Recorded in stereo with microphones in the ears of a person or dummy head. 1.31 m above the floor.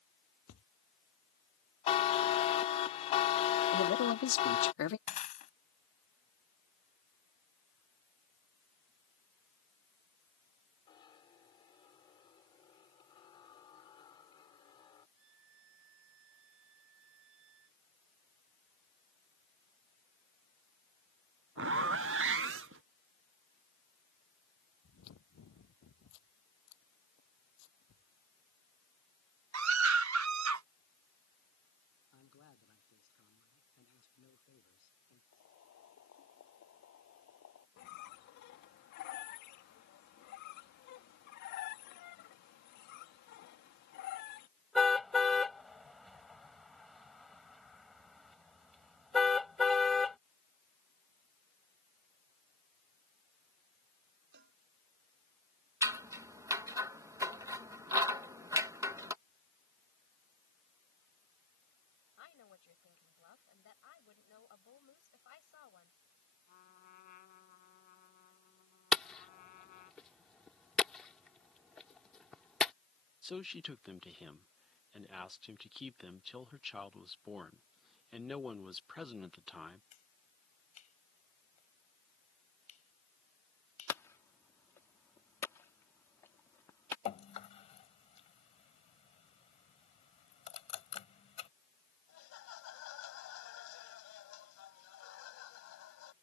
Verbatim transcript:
In the middle of his speech, Irving... So she took them to him, and asked him to keep them till her child was born, and no one was present at the time.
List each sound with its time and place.
0.5 s a thud: 75° left (ahead or behind)
1.9 s a buzzer: 30° left (ahead or behind)
3.7 s a man speaking: 75° left (ahead or behind)
5.1 s breaking glass: 40° left (ahead or behind)
10.9 s a zipper: 25° left (ahead or behind)
15.2 s a violin: 75° right (ahead or behind)
21.6 s a zipper: 55° right (ahead or behind)
24.8 s chewing: 70° left (ahead or behind)
29.5 s a scream: 75° right (ahead or behind)
32.1 s a man speaking: 85° left
35.3 s boiling: 85° left
37.8 s a squeak: 60° left (ahead or behind)
44.8 s a car horn: centre (ahead or behind)
54.3 s a cowbell: 50° right (ahead or behind)
55.8 s scissors: 15° right (ahead or behind)
62.2 s a woman speaking: 70° left (ahead or behind)
66.5 s a trumpet: 50° left (ahead or behind)
68.9 s hammering: 5° left (ahead or behind)
73.2 s a man speaking: centre (ahead or behind)
79.9 s a finger snap: 40° left (ahead or behind)
83.9 s hammering: 15° left (ahead or behind)
87.0 s dripping: 35° left (ahead or behind)
92.1 s laughter: 85° left